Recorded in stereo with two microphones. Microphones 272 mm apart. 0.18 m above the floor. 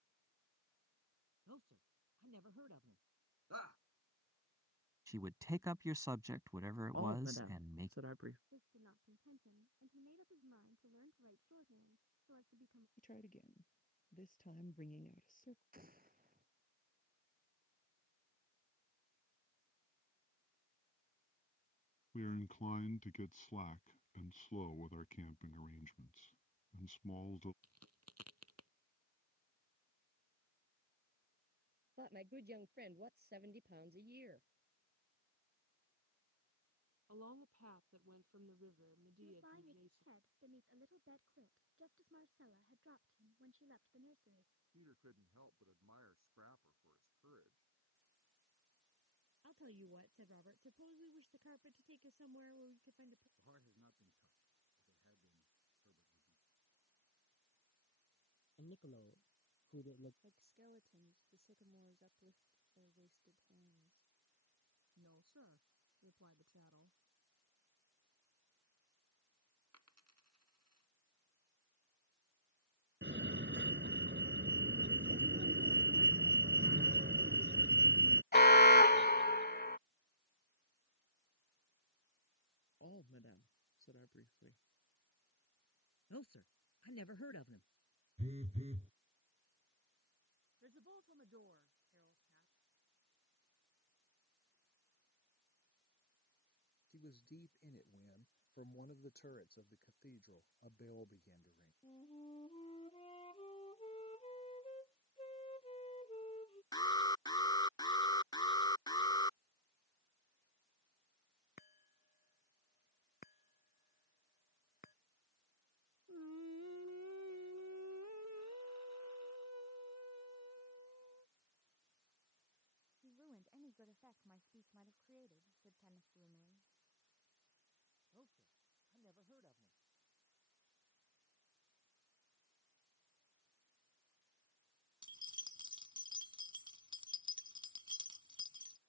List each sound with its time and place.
1.5 s a man speaking: 75° right (ahead or behind)
3.5 s a shout: 65° right (ahead or behind)
5.1 s a man speaking: 10° right (ahead or behind)
6.9 s a woman speaking: 55° right (ahead or behind)
8.5 s a woman speaking: 70° right (ahead or behind)
13.0 s a woman speaking: 30° left (ahead or behind)
15.7 s an explosion: 30° right (ahead or behind)
22.1 s a man speaking: 30° left (ahead or behind)
27.6 s a crack: 65° right (ahead or behind)
32.0 s a woman speaking: 35° right (ahead or behind)
37.1 s a woman speaking: 65° right (ahead or behind)
39.2 s a woman speaking: 50° right (ahead or behind)
44.7 s a man speaking: 75° right (ahead or behind)
49.4 s a woman speaking: 60° right (ahead or behind)
53.4 s a man speaking: 60° right (ahead or behind)
58.6 s a man speaking: 50° left (ahead or behind)
60.2 s a woman speaking: 35° right (ahead or behind)
65.0 s a woman speaking: 70° right (ahead or behind)
69.7 s a dropped coin: 70° right (ahead or behind)
73.0 s a fire alarm: 40° right (ahead or behind)
78.3 s an alarm: 35° left (ahead or behind)
82.8 s a woman speaking: 55° left (ahead or behind)
86.1 s a man speaking: 70° left (ahead or behind)
88.2 s a phone buzzing: 25° right (ahead or behind)
90.6 s a woman speaking: 45° right (ahead or behind)
96.9 s a man speaking: 35° left (ahead or behind)
101.8 s a flute: 20° left (ahead or behind)
106.7 s an alarm: 15° left (ahead or behind)
111.6 s a chime: 35° left (ahead or behind)
116.1 s singing: 80° right
123.0 s a woman speaking: 5° right (ahead or behind)
128.1 s a man speaking: 10° right (ahead or behind)
135.0 s keys jangling: 20° right (ahead or behind)